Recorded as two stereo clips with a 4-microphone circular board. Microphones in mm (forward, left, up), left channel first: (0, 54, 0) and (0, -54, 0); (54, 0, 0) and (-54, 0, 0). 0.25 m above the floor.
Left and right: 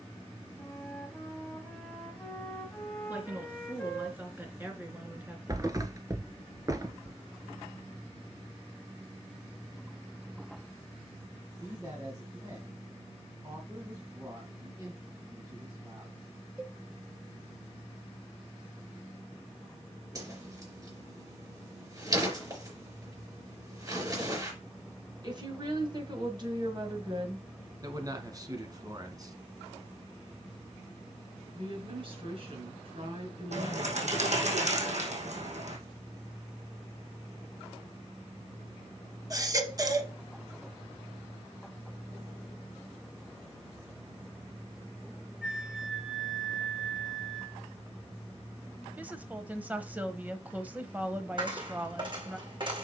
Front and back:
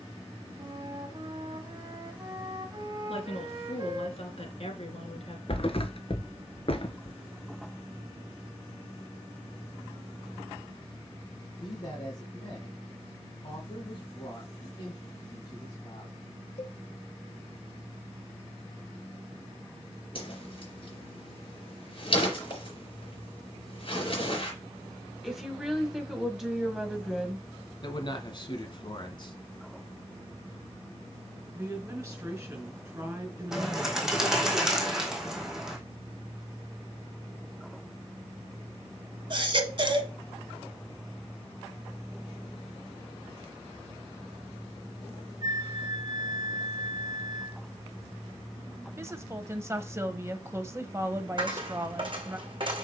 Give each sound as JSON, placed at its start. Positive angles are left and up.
{"t": 0.6, "sound": "a flute", "azimuth_deg": 165, "distance_m": 2.0}
{"t": 3.1, "sound": "a woman speaking", "azimuth_deg": -15, "distance_m": 3.0}
{"t": 5.5, "sound": "a thud", "azimuth_deg": -30, "distance_m": 0.9}
{"t": 11.6, "sound": "a man speaking", "azimuth_deg": -40, "distance_m": 1.9}
{"t": 16.6, "sound": "a cowbell", "azimuth_deg": -10, "distance_m": 0.9}
{"t": 20.1, "sound": "a whoosh", "azimuth_deg": -35, "distance_m": 4.0}
{"t": 25.2, "sound": "a woman speaking", "azimuth_deg": -95, "distance_m": 2.0}
{"t": 27.8, "sound": "a man speaking", "azimuth_deg": -40, "distance_m": 2.0}
{"t": 31.5, "sound": "a woman speaking", "azimuth_deg": -115, "distance_m": 3.5}
{"t": 33.5, "sound": "a bird", "azimuth_deg": -95, "distance_m": 2.5}
{"t": 39.3, "sound": "a baby crying", "azimuth_deg": -145, "distance_m": 1.1}
{"t": 45.4, "sound": "a flute", "azimuth_deg": -170, "distance_m": 1.1}
{"t": 49.0, "sound": "a woman speaking", "azimuth_deg": -150, "distance_m": 1.0}
{"t": 51.4, "sound": "a dropped coin", "azimuth_deg": -135, "distance_m": 1.7}